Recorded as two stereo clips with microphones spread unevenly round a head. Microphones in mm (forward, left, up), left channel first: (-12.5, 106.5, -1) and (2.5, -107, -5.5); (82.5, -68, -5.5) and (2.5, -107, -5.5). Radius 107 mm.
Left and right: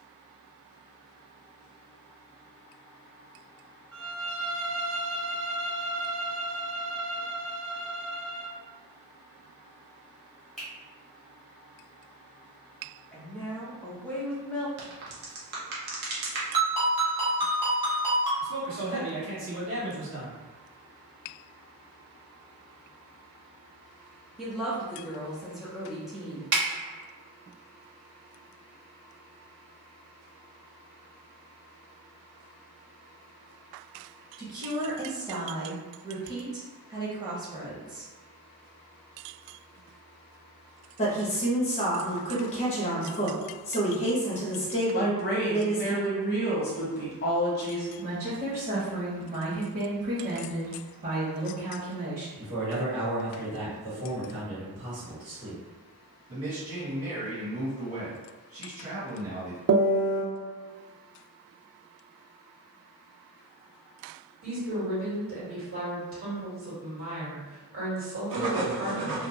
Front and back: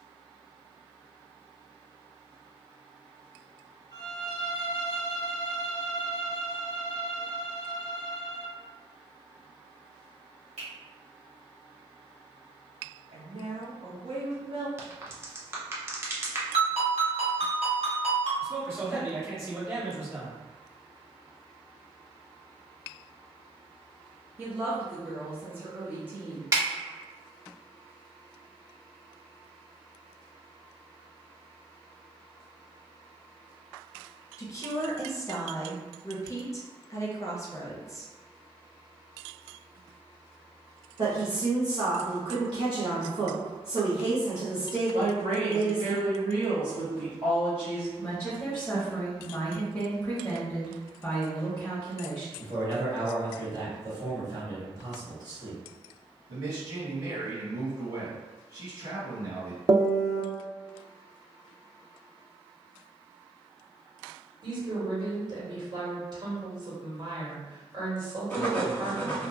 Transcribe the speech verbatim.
Smoke was so heavy I can't see what damage was done. He loved the girl since her early teens. To cure a sty, repeat at a crossroads. But he soon saw he couldn't catch it on foot, so he hastened to the stable. My brain barely reels with the ologies. Much of their suffering might have been prevented by a little calculation. For another hour after that, the former found it impossible to sleep. The Miss Jeannie married and moved away. She's traveling now. These bewriggled and beflowered tunnels of the mire are insulting the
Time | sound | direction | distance
3.9 | a violin | 110° right | 1.5 m
10.6 | a finger snap | 175° right | 1.2 m
13.1 | a woman speaking | straight behind | 0.7 m
14.8 | a crack | 100° right | 0.7 m
16.5 | a ringtone | 155° right | 1.2 m
18.4 | a man speaking | 100° right | 1.6 m
24.4 | a woman speaking | 170° right | 0.5 m
26.5 | a snare drum | 100° right | 1.2 m
34.4 | a woman speaking | 20° right | 0.8 m
41.0 | a woman speaking | 155° left | 0.8 m
44.9 | a woman speaking | 140° left | 0.8 m
48.0 | a woman speaking | 40° right | 1.0 m
52.4 | a man speaking | 105° right | 1.6 m
56.3 | a man speaking | 105° right | 1.8 m
59.7 | a piano | 110° right | 0.6 m
64.4 | a woman speaking | 115° right | 1.5 m
68.3 | writing | 45° right | 1.0 m